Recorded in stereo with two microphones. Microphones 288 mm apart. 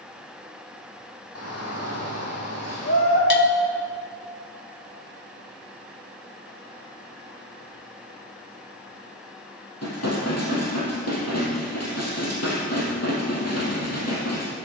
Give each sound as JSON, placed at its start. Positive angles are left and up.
{"t": 1.4, "sound": "a shout", "side_deg": 55, "distance_m": 4.5}
{"t": 3.3, "sound": "a bell", "side_deg": 40, "distance_m": 0.8}
{"t": 9.8, "sound": "dishes clattering", "side_deg": 60, "distance_m": 3.0}